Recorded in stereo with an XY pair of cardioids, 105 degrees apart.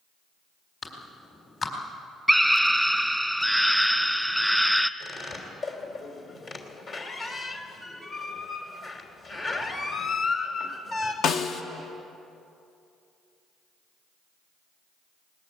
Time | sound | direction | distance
0.8 | a clap | 35° left | 4.5 m
2.3 | a scream | straight ahead | 1.1 m
5.0 | a squeak | 50° left | 3 m
11.2 | a snare drum | 65° left | 1.3 m